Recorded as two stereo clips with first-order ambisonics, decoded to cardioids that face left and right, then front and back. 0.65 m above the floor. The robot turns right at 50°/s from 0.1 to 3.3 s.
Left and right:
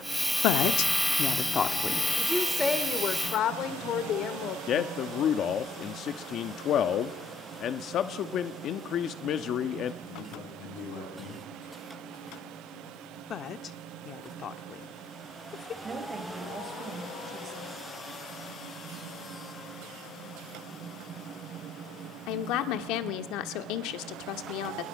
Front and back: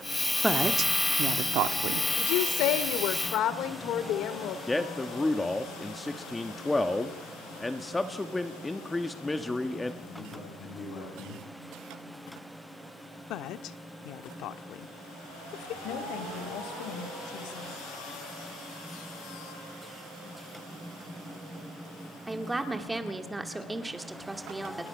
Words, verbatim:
But he added thoughtfully, "Did you say you were traveling toward the Emerald Death of Rudolph in sixteen twelve and subsequent increased misery and..." But he added thoughtfully, I am glad my family is not so anxious to thrust me off at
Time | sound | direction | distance
0.4 | a woman speaking | 95° left | 1.5 m
2.2 | a woman speaking | 10° right | 2 m
4.7 | a man speaking | 80° left | 0.9 m
10.0 | a man speaking | 50° left | 8 m
13.3 | a woman speaking | 35° left | 1.3 m
15.8 | a woman speaking | 20° right | 4 m
22.3 | a woman speaking | 100° left | 1.8 m